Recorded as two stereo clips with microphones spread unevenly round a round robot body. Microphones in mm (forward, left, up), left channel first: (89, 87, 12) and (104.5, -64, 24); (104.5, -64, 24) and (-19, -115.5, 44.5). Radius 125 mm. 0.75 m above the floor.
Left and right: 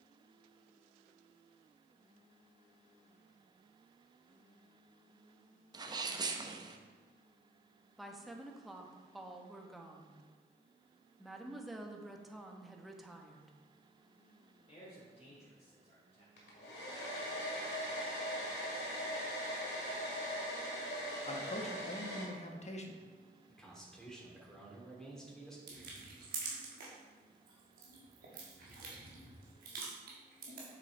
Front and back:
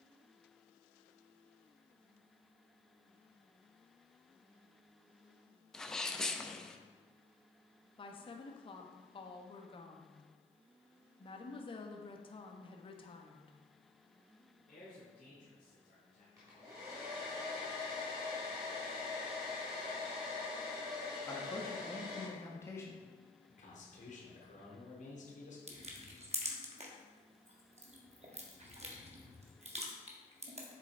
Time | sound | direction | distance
5.7 | a sneeze | 45° right | 0.7 m
8.0 | a woman speaking | 10° left | 1.2 m
14.7 | a man speaking | 50° left | 2.5 m
16.4 | a hair dryer | 125° left | 1.4 m
21.3 | a man speaking | 85° left | 1.0 m
23.5 | a man speaking | 10° left | 2.5 m
25.7 | crushing | 120° right | 1.6 m